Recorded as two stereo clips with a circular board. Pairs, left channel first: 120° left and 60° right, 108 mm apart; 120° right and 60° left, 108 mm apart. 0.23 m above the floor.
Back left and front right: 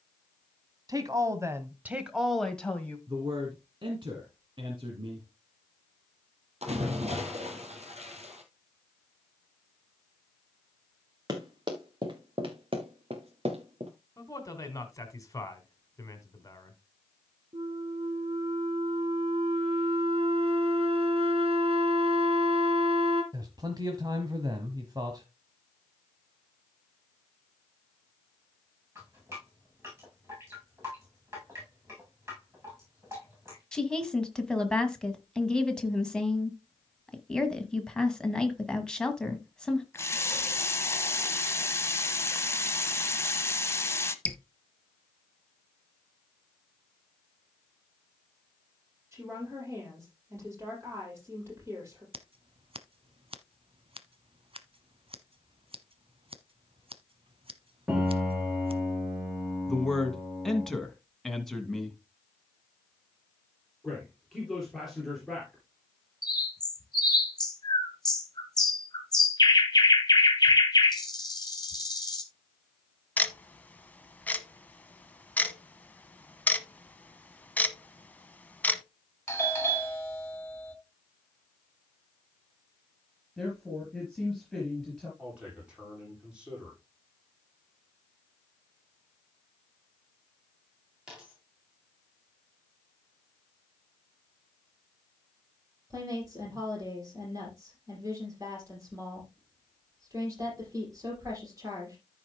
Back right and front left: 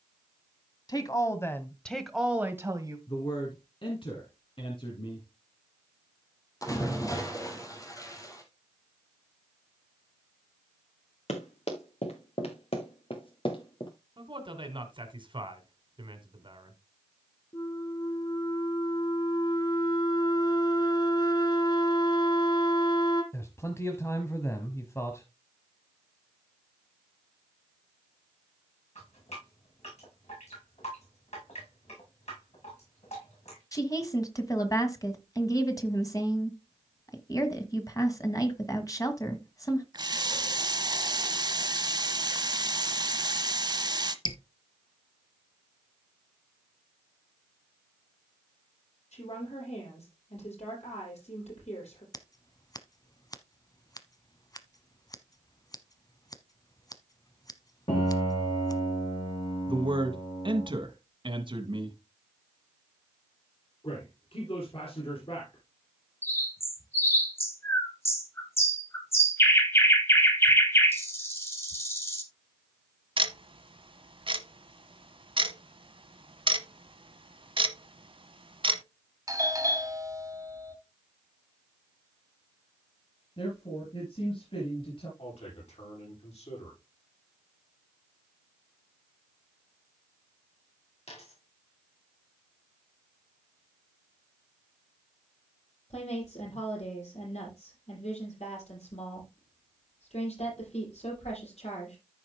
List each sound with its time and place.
0.9 s a woman speaking: 90° right, 1.4 m; by 3.0 s 60° left, 1.2 m
3.1 s a man speaking: 90° right, 2.5 m
6.6 s a splash: 60° right, 2 m
11.3 s running footsteps: 110° right, 2.5 m; by 13.9 s 75° right, 2 m
14.2 s a man speaking: 70° left, 1.9 m
17.5 s a flute: 75° right, 1.5 m
23.3 s a man speaking: 70° right, 1.3 m
28.9 s dripping: 125° right, 8.5 m
33.7 s a woman speaking: 160° right, 1.5 m
39.9 s a running tap: 70° left, 0.8 m
44.2 s dripping: 160° right, 0.9 m
49.1 s a woman speaking: 125° right, 7 m
52.1 s scissors: 70° right, 0.8 m
57.9 s a piano: 140° right, 4.5 m
59.7 s a man speaking: 35° left, 1.9 m
63.8 s a man speaking: 150° right, 4 m
66.2 s a bird: 175° left, 1.8 m
73.2 s ticking: 45° left, 0.8 m
79.3 s a doorbell: 75° left, 2 m
83.4 s a woman speaking: 155° right, 5.5 m
85.2 s a man speaking: 140° right, 7.5 m
91.1 s a dropped coin: 140° right, 5.5 m
95.9 s a woman speaking: 120° right, 6 m